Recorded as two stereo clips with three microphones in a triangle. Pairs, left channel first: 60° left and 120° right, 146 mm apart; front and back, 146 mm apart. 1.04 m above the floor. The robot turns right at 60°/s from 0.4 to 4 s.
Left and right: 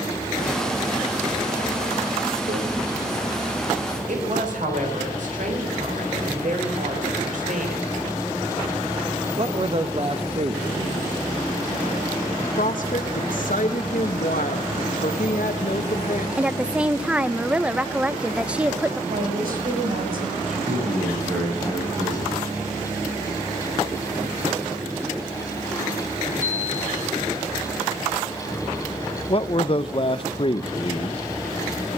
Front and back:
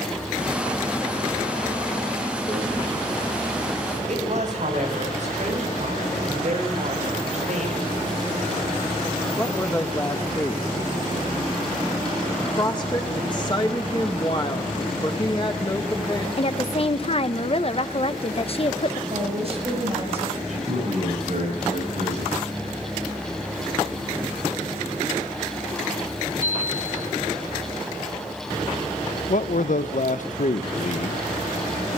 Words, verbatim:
It was, however, a strange moment and very hard to understand. What were those last two? Prostrate, excited, and wild, for he had no complaint. And at the same time, Marilla recollected that she had put the whole dish through once. What were those last three, please?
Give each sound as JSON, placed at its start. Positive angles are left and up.
{"t": 2.5, "sound": "a microwave", "azimuth_deg": -125, "distance_m": 3.0}
{"t": 4.1, "sound": "a woman speaking", "azimuth_deg": -145, "distance_m": 4.5}
{"t": 9.4, "sound": "a man speaking", "azimuth_deg": -70, "distance_m": 0.9}
{"t": 12.4, "sound": "a woman speaking", "azimuth_deg": 60, "distance_m": 1.3}
{"t": 16.4, "sound": "a woman speaking", "azimuth_deg": -40, "distance_m": 0.7}
{"t": 19.1, "sound": "a woman speaking", "azimuth_deg": -130, "distance_m": 5.5}
{"t": 20.5, "sound": "a man speaking", "azimuth_deg": -140, "distance_m": 10.0}
{"t": 26.4, "sound": "a chime", "azimuth_deg": -150, "distance_m": 5.0}
{"t": 29.3, "sound": "a man speaking", "azimuth_deg": 15, "distance_m": 0.7}